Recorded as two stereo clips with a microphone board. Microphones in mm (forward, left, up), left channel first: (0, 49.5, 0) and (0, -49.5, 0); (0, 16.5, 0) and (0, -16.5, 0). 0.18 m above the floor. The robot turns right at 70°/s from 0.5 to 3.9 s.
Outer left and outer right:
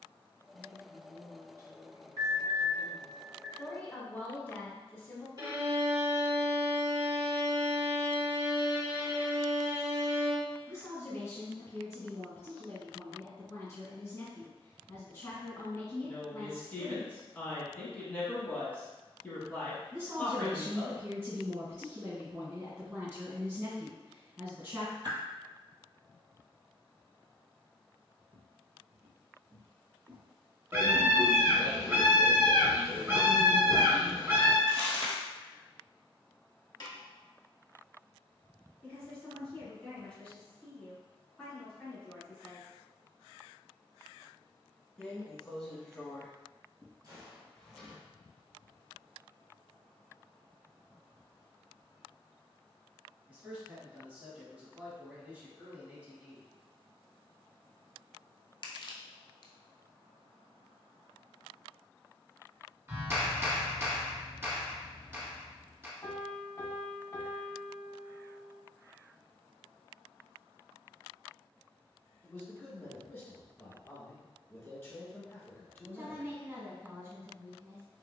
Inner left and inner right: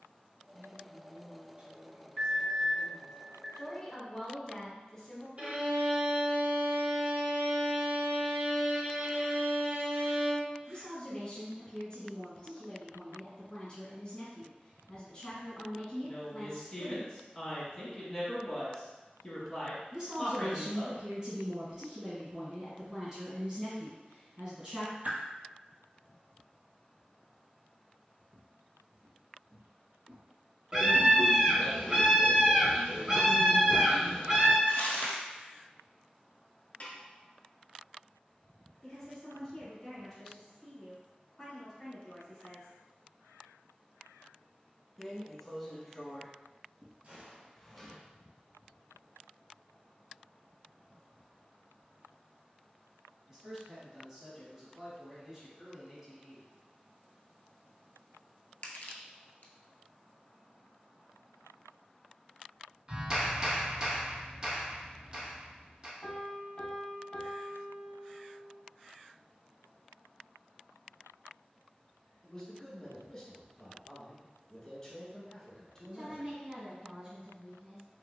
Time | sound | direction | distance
0.5 | a woman speaking | 170° left | 1.2 m
2.2 | an alarm | 30° left (ahead or behind) | 1.6 m
3.6 | a woman speaking | 20° left (ahead or behind) | 1.0 m
5.4 | a violin | 35° right (ahead or behind) | 1.9 m
10.7 | a woman speaking | 30° left (ahead or behind) | 1.6 m
16.0 | a woman speaking | 15° left (ahead or behind) | 1.4 m
19.9 | a woman speaking | 20° right (ahead or behind) | 1.6 m
25.0 | a whoosh | 50° right (ahead or behind) | 0.7 m
28.2 | footsteps | 70° right (ahead or behind) | 0.8 m
30.7 | a scream | 25° right (ahead or behind) | 1.8 m
34.7 | crumpling | 70° left (ahead or behind) | 1.1 m
36.8 | a snare drum | 45° left (ahead or behind) | 1.0 m
38.8 | a woman speaking | 10° left (ahead or behind) | 1.5 m
45.0 | a drawer | 5° left (ahead or behind) | 0.7 m
47.0 | a gunshot | 40° right (ahead or behind) | 1.5 m
53.3 | a man speaking | 15° right (ahead or behind) | 1.2 m
58.6 | crushing | 55° left (ahead or behind) | 0.6 m
62.9 | a clap | 25° right (ahead or behind) | 1.1 m
66.0 | a piano | 35° left (ahead or behind) | 0.8 m
72.2 | a man speaking | 25° left (ahead or behind) | 1.0 m
75.9 | a woman speaking | 25° right (ahead or behind) | 1.3 m